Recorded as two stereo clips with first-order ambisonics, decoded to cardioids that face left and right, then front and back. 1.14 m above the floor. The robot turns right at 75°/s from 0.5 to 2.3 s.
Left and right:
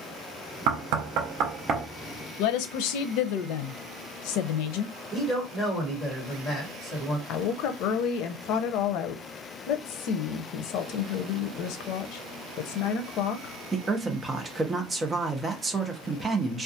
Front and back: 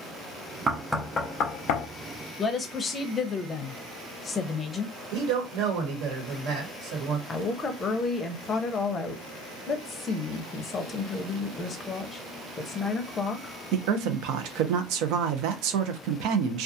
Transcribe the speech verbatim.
"Let us proceed thither, then," said the Major. "We don't know any better than that," said one. "I woke up early and thought it all out. Let's see," consulting her wristwatch. "It's nine o'clock." The earthen pot could not survive that sort of companionship.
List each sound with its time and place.
0.7 s knocking: 105° right, 0.5 m; by 1.9 s 15° right, 0.5 m
2.4 s a woman speaking: 75° left, 0.5 m
5.1 s a man speaking: straight behind, 1.6 m
7.3 s a woman speaking: 65° left, 0.5 m
13.7 s a woman speaking: 165° right, 0.6 m